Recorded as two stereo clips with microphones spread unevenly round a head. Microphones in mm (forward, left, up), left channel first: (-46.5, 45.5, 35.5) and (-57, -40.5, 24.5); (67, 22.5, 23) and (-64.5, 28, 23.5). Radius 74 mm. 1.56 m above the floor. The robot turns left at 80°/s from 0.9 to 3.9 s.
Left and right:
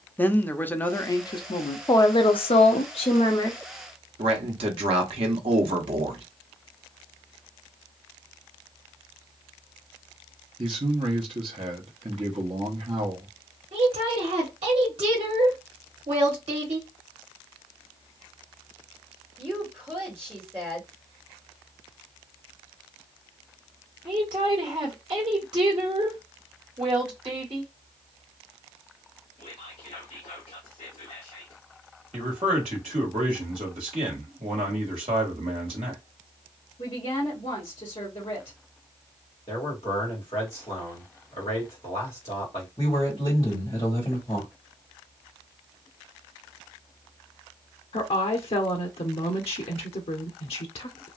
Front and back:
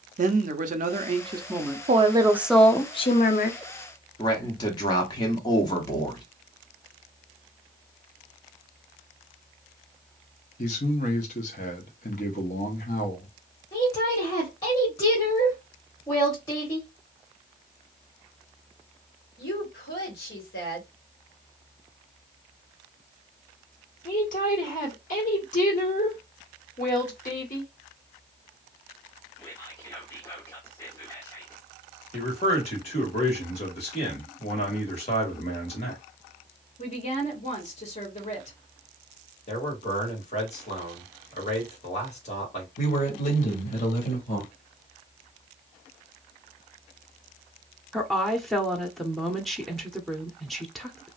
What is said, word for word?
Then there was another anxious moment. "Poor little soul," she murmured. "Threatened to drop him overboard." He soon raised his head and gave a long howl. "Ain't I to have any dinner?" wailed Davy. "You could," she said. "Ain't I to have any dinner?" wailed Davy. He referred to two abrasions of the skin, one on either side of the man's neck. We began at once to serve the writ. There were Byrne and Fred Sloane, arrayed to the last dot like... We were at Linden at eleven o'clock. Her eye fell on it the moment she entered the room, and she tucked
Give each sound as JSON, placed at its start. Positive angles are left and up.
{"t": 0.2, "sound": "a man speaking", "azimuth_deg": 155, "distance_m": 0.7}
{"t": 1.9, "sound": "a woman speaking", "azimuth_deg": 140, "distance_m": 0.7}
{"t": 4.2, "sound": "a man speaking", "azimuth_deg": -65, "distance_m": 0.9}
{"t": 10.6, "sound": "a man speaking", "azimuth_deg": -45, "distance_m": 0.8}
{"t": 13.7, "sound": "a woman speaking", "azimuth_deg": -70, "distance_m": 1.2}
{"t": 19.4, "sound": "a woman speaking", "azimuth_deg": -20, "distance_m": 1.4}
{"t": 24.1, "sound": "a woman speaking", "azimuth_deg": -40, "distance_m": 1.4}
{"t": 29.4, "sound": "whispering", "azimuth_deg": 65, "distance_m": 1.0}
{"t": 32.1, "sound": "a man speaking", "azimuth_deg": -55, "distance_m": 1.5}
{"t": 36.8, "sound": "a woman speaking", "azimuth_deg": 35, "distance_m": 1.7}
{"t": 39.5, "sound": "a man speaking", "azimuth_deg": 35, "distance_m": 1.7}
{"t": 42.8, "sound": "a man speaking", "azimuth_deg": 25, "distance_m": 2.0}
{"t": 47.9, "sound": "a woman speaking", "azimuth_deg": 85, "distance_m": 0.7}